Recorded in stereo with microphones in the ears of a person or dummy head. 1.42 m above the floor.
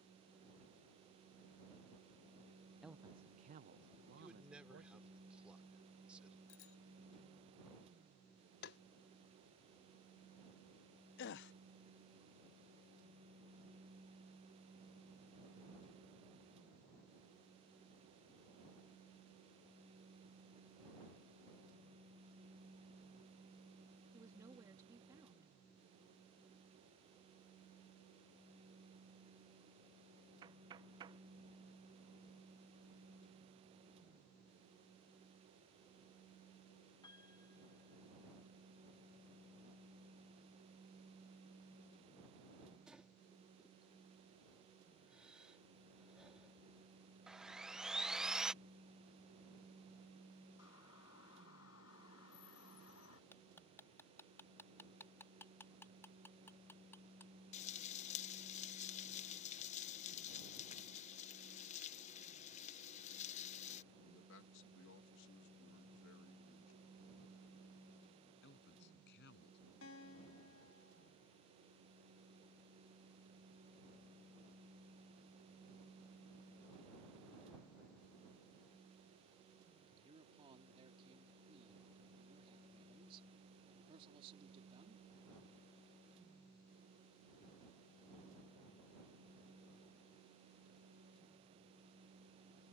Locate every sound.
2.8 s a man speaking: 5° left (ahead or behind); by 5.1 s 55° right (ahead or behind)
4.2 s a man speaking: 5° right (ahead or behind)
6.5 s a bicycle bell: 80° left
8.6 s tapping: 55° left (ahead or behind)
11.2 s a gasp: 65° left (ahead or behind)
24.1 s a woman speaking: 15° right (ahead or behind)
30.4 s knocking: 20° right (ahead or behind)
37.0 s a piano: 30° left (ahead or behind)
42.9 s breathing: 5° right (ahead or behind)
47.3 s sawing: centre (ahead or behind)
50.6 s a siren: 85° left; by 53.2 s 80° left
53.3 s cutlery clinking: 15° left (ahead or behind)
57.5 s frying: 40° left (ahead or behind)
64.0 s a man speaking: 70° left (ahead or behind)
68.4 s a man speaking: 60° left (ahead or behind)
69.8 s a guitar: 75° left (ahead or behind)
79.9 s a man speaking: 35° right (ahead or behind)